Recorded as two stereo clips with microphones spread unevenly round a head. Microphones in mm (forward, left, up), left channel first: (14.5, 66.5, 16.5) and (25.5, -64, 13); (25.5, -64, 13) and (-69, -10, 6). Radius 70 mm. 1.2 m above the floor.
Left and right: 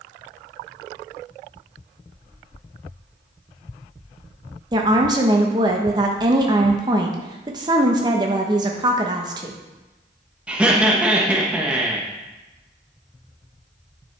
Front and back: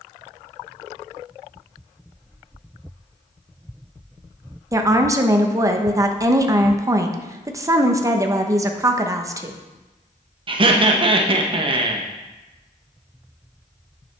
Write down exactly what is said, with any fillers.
Their arms are made of wood without any iron point, but some instead derive use a crocodile's tooth.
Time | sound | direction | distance
4.7 | a woman speaking | 150° right | 1.0 m
10.5 | laughter | 170° right | 1.0 m